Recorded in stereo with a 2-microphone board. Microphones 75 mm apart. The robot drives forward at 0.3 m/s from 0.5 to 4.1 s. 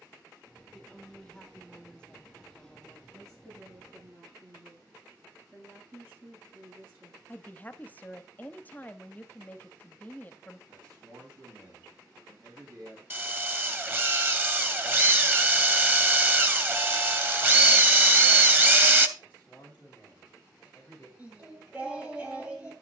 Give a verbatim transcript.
The only happy moments I have. Yesterday, the Nightingale. The laughed me through this way. I'd be happy, sir, at any time when you can make it convenient from... I've sworn to a manager that every day I... I've sworn to a manager that every day...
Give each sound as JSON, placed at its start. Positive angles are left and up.
{"t": 0.7, "sound": "a woman speaking", "side_deg": 10, "distance_m": 1.5}
{"t": 3.1, "sound": "a woman speaking", "side_deg": -30, "distance_m": 8.0}
{"t": 7.3, "sound": "a woman speaking", "side_deg": 20, "distance_m": 0.6}
{"t": 10.7, "sound": "a man speaking", "side_deg": -50, "distance_m": 4.0}
{"t": 13.1, "sound": "a drill", "side_deg": -25, "distance_m": 0.7}
{"t": 19.2, "sound": "a man speaking", "side_deg": 15, "distance_m": 3.0}
{"t": 21.2, "sound": "singing", "side_deg": -15, "distance_m": 2.0}